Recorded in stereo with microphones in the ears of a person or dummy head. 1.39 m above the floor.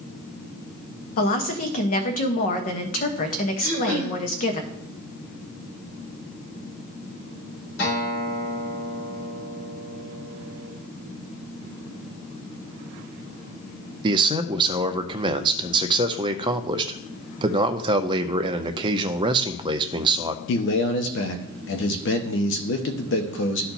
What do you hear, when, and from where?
1.2 s a woman speaking: 45° left (ahead or behind), 1.1 m
3.6 s throat clearing: 75° left (ahead or behind), 1.5 m
7.8 s a guitar: 70° left (ahead or behind), 4.5 m
14.0 s a man speaking: 25° right (ahead or behind), 0.5 m
20.5 s a man speaking: 60° left (ahead or behind), 1.1 m